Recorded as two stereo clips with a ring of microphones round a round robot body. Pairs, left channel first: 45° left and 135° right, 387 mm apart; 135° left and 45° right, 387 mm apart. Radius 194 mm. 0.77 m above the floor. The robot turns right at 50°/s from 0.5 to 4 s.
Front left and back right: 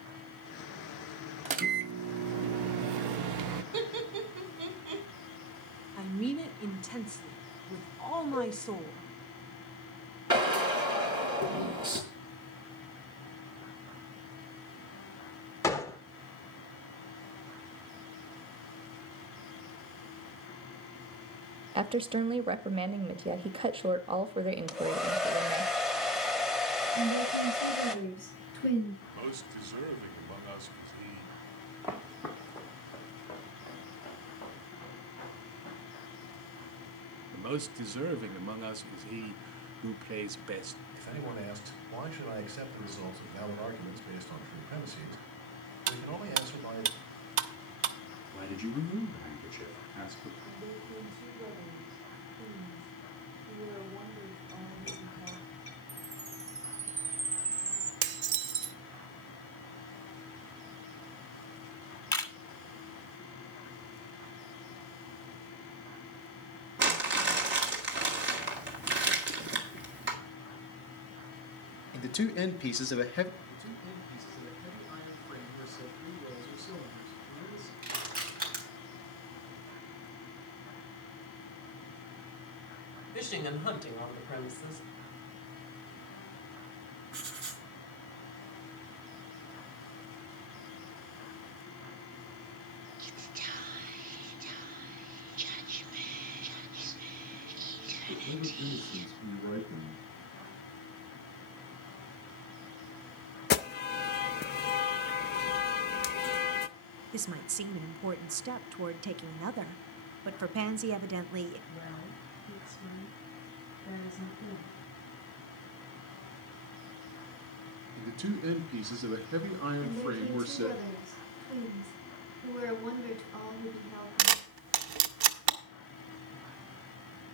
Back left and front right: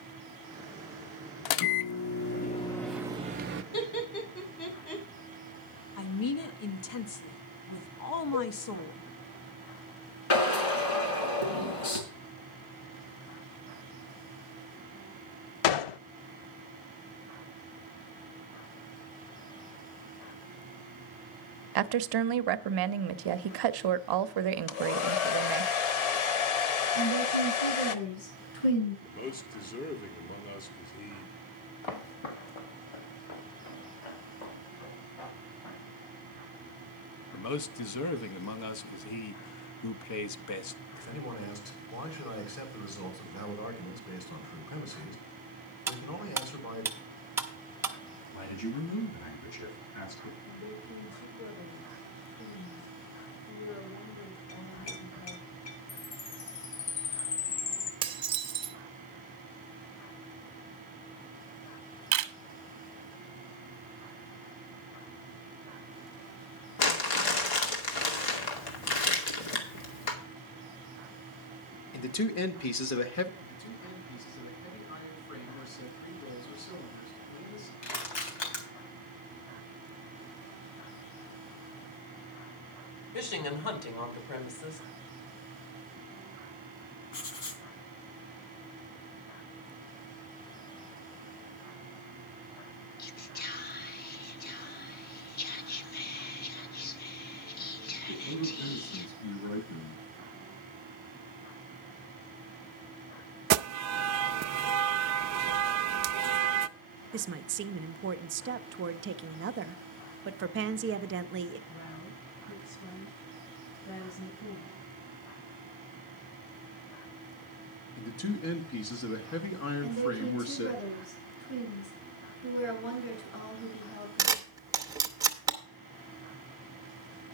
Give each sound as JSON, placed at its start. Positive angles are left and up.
{"t": 1.4, "sound": "a microwave", "azimuth_deg": 150, "distance_m": 0.5}
{"t": 3.7, "sound": "laughter", "azimuth_deg": -170, "distance_m": 3.5}
{"t": 6.0, "sound": "a woman speaking", "azimuth_deg": 130, "distance_m": 1.2}
{"t": 8.3, "sound": "a cowbell", "azimuth_deg": 120, "distance_m": 7.0}
{"t": 10.3, "sound": "a drill", "azimuth_deg": 145, "distance_m": 4.5}
{"t": 15.6, "sound": "a gunshot", "azimuth_deg": 125, "distance_m": 0.5}
{"t": 21.8, "sound": "a woman speaking", "azimuth_deg": -60, "distance_m": 0.8}
{"t": 24.7, "sound": "a hair dryer", "azimuth_deg": 135, "distance_m": 1.0}
{"t": 26.9, "sound": "a woman speaking", "azimuth_deg": 110, "distance_m": 7.5}
{"t": 29.0, "sound": "a man speaking", "azimuth_deg": -155, "distance_m": 1.4}
{"t": 31.8, "sound": "footsteps", "azimuth_deg": 140, "distance_m": 1.7}
{"t": 37.3, "sound": "a man speaking", "azimuth_deg": 175, "distance_m": 0.8}
{"t": 41.0, "sound": "a man speaking", "azimuth_deg": -175, "distance_m": 4.0}
{"t": 45.9, "sound": "cutlery clinking", "azimuth_deg": -130, "distance_m": 1.0}
{"t": 48.3, "sound": "a man speaking", "azimuth_deg": 125, "distance_m": 7.0}
{"t": 50.4, "sound": "a woman speaking", "azimuth_deg": 145, "distance_m": 3.0}
{"t": 54.5, "sound": "a clink", "azimuth_deg": 105, "distance_m": 8.5}
{"t": 55.9, "sound": "a chime", "azimuth_deg": 165, "distance_m": 1.1}
{"t": 58.0, "sound": "dishes clattering", "azimuth_deg": -120, "distance_m": 0.9}
{"t": 62.1, "sound": "a camera shutter", "azimuth_deg": -35, "distance_m": 1.1}
{"t": 66.8, "sound": "crumpling", "azimuth_deg": 160, "distance_m": 2.5}
{"t": 71.9, "sound": "a man speaking", "azimuth_deg": 100, "distance_m": 1.3}
{"t": 73.4, "sound": "a man speaking", "azimuth_deg": 125, "distance_m": 6.5}
{"t": 77.8, "sound": "crushing", "azimuth_deg": 155, "distance_m": 4.0}
{"t": 83.1, "sound": "a woman speaking", "azimuth_deg": 115, "distance_m": 3.0}
{"t": 87.1, "sound": "writing", "azimuth_deg": 160, "distance_m": 2.5}
{"t": 93.0, "sound": "whispering", "azimuth_deg": 175, "distance_m": 0.6}
{"t": 98.1, "sound": "a man speaking", "azimuth_deg": 125, "distance_m": 8.0}
{"t": 103.5, "sound": "an alarm", "azimuth_deg": -10, "distance_m": 0.5}
{"t": 107.1, "sound": "a woman speaking", "azimuth_deg": -95, "distance_m": 0.5}
{"t": 111.7, "sound": "a woman speaking", "azimuth_deg": 105, "distance_m": 4.5}
{"t": 118.0, "sound": "a man speaking", "azimuth_deg": 180, "distance_m": 1.2}
{"t": 119.8, "sound": "a woman speaking", "azimuth_deg": 135, "distance_m": 7.5}
{"t": 124.2, "sound": "a camera shutter", "azimuth_deg": -125, "distance_m": 0.8}